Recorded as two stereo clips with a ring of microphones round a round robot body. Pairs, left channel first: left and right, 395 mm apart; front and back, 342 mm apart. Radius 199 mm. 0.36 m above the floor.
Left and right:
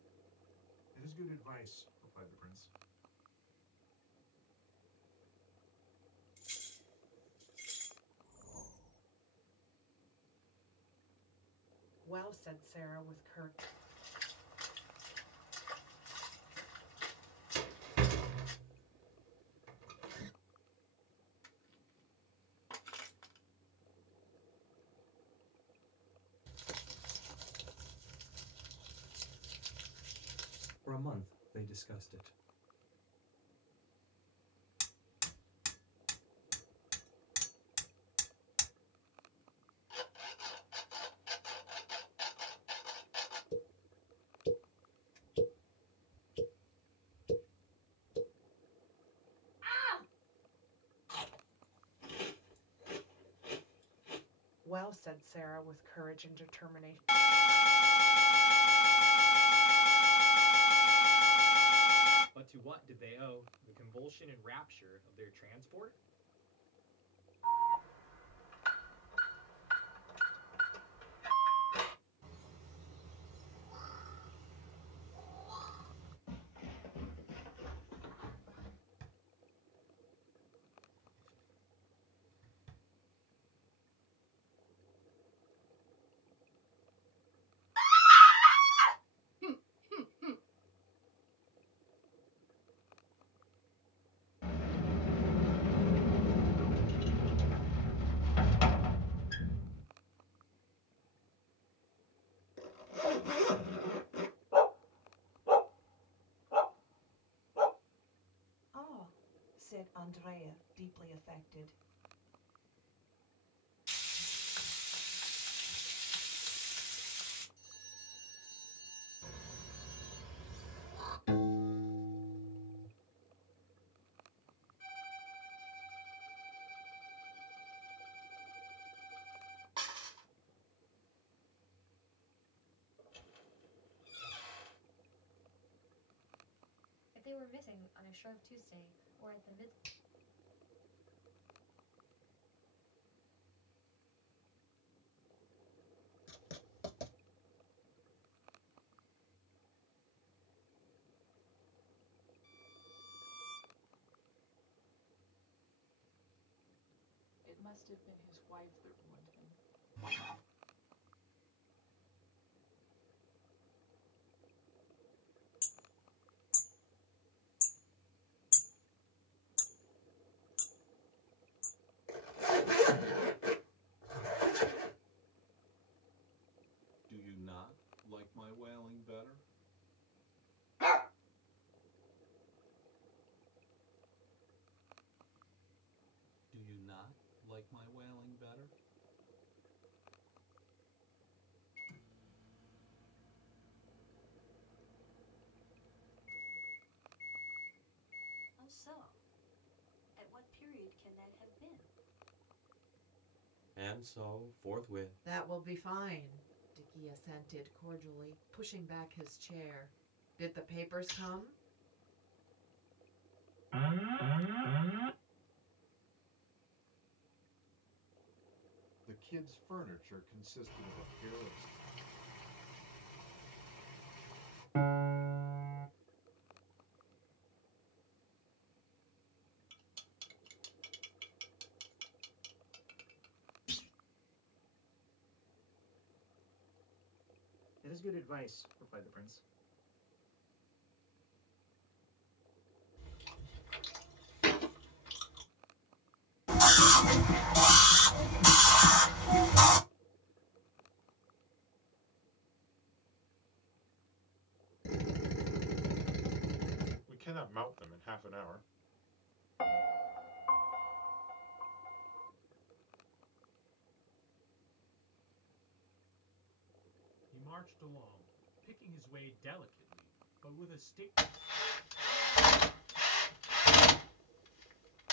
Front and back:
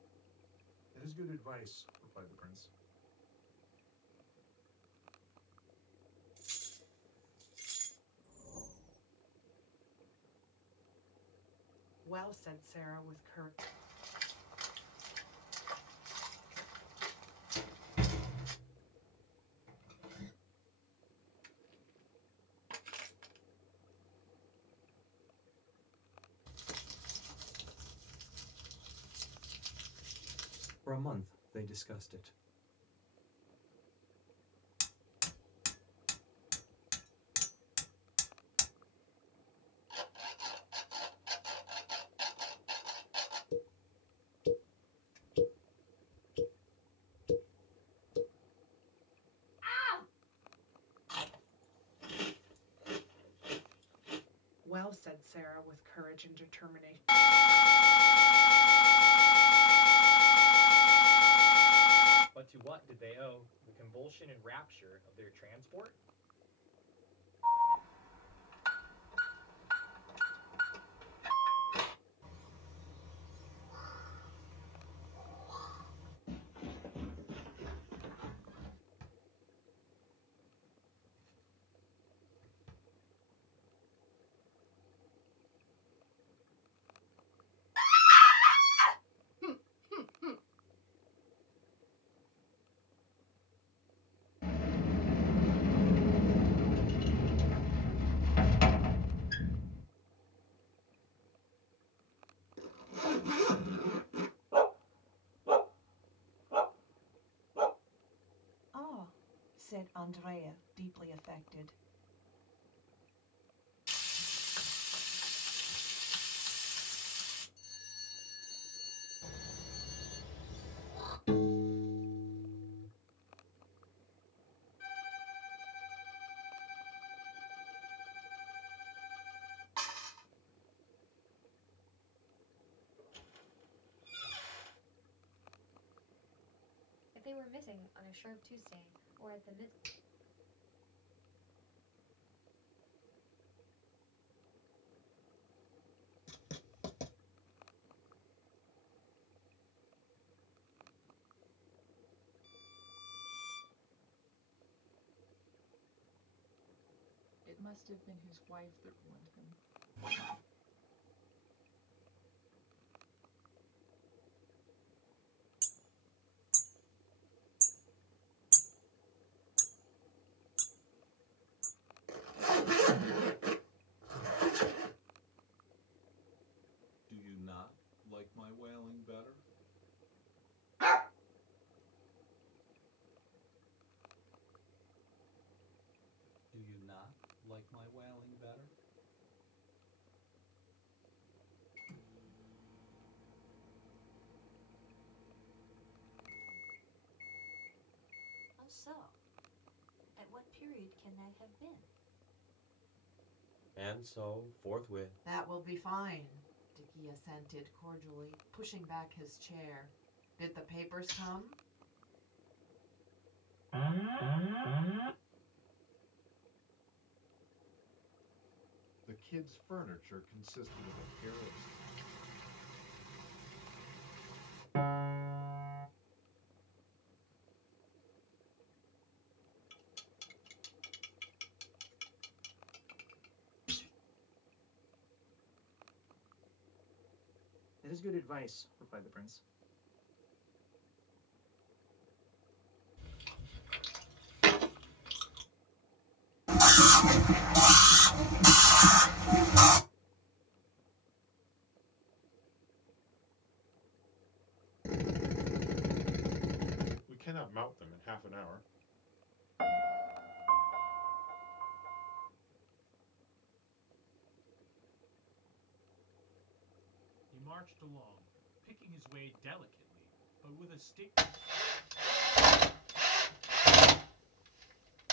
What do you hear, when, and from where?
0.9 s a man speaking: 110° left, 2 m
6.4 s keys jangling: 160° left, 1.0 m
8.2 s a whoosh: 110° left, 1.2 m
12.1 s a woman speaking: 20° left, 1.2 m
13.6 s a splash: 150° left, 1.1 m
17.6 s a rattle: 115° right, 0.6 m
21.4 s crushing: 160° left, 0.5 m
26.5 s crumpling: 155° right, 0.8 m
30.9 s a man speaking: 90° left, 0.8 m
34.8 s hammering: 45° left, 1.2 m
39.9 s an alarm clock: 105° left, 1.1 m
43.5 s a pop: 30° left, 1.2 m
49.6 s a shout: 30° right, 0.8 m
51.1 s chewing: 90° left, 1.5 m
54.6 s a woman speaking: 165° left, 0.9 m
57.1 s an alarm: 55° left, 0.6 m
62.4 s a man speaking: 105° right, 0.8 m
67.4 s an alarm: 110° left, 1.8 m
72.2 s laughter: 140° right, 1.1 m
76.3 s footsteps: 60° left, 0.8 m; by 78.8 s 155° left, 1.0 m
79.0 s a drawer: 150° right, 0.7 m
87.8 s a scream: 50° left, 1.3 m
89.4 s laughter: 130° right, 0.8 m
94.4 s a sliding door: 70° left, 0.6 m
102.6 s a zipper: 110° left, 1.2 m
104.5 s a dog barking: 105° left, 1.2 m
108.7 s a woman speaking: 90° left, 1.9 m
113.9 s frying: 50° left, 1.7 m
117.6 s a bell: 20° left, 1.0 m
119.2 s laughter: 45° left, 1.1 m
121.3 s a piano: 75° left, 1.1 m
124.8 s a violin: 50° left, 0.8 m
129.8 s dishes clattering: 165° right, 0.9 m
133.0 s a squeak: 100° left, 1.7 m
137.2 s a woman speaking: 105° left, 1.8 m
139.8 s a finger snap: 160° left, 1.0 m
146.3 s writing: 70° left, 1.2 m
152.4 s a violin: 85° left, 2.0 m
157.4 s a woman speaking: 130° left, 1.6 m
160.0 s a guitar: straight behind, 0.8 m
165.6 s hammering: 125° left, 0.6 m
172.1 s a zipper: 140° left, 1.3 m
177.1 s a man speaking: 10° left, 1.2 m
180.8 s a dog barking: 145° left, 1.6 m
186.5 s a man speaking: 105° right, 0.9 m
191.8 s a microwave: 105° left, 1.6 m
198.6 s a woman speaking: 105° left, 2 m
203.8 s a man speaking: 85° right, 0.8 m
205.2 s a woman speaking: 110° right, 1.4 m
211.1 s a splash: 105° left, 1.4 m
213.7 s an alarm: 105° right, 0.7 m
219.1 s a man speaking: 35° right, 0.9 m
220.7 s boiling: 145° left, 1.7 m
224.8 s a piano: 175° right, 0.6 m
229.7 s cutlery clinking: 35° right, 0.5 m
233.7 s a clunk: 95° left, 1.1 m
237.8 s a man speaking: 90° left, 0.9 m
243.0 s chewing: 135° left, 2 m
244.4 s a thud: 160° left, 0.5 m
246.5 s a scream: 100° left, 1.6 m
254.8 s a drill: 80° left, 0.8 m
257.1 s a man speaking: 5° left, 0.8 m
259.6 s a piano: 125° left, 0.9 m
267.3 s a man speaking: 170° left, 1.2 m
271.2 s a drill: 120° left, 2 m